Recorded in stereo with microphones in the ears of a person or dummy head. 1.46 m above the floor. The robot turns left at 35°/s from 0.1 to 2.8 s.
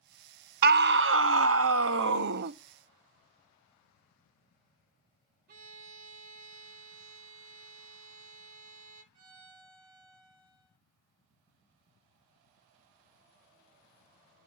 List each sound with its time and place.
0.6 s a scream: 55° right, 0.5 m; by 2.5 s 120° right, 0.5 m
5.5 s a violin: 50° right (ahead or behind), 1.8 m
9.1 s a violin: 30° right (ahead or behind), 6.5 m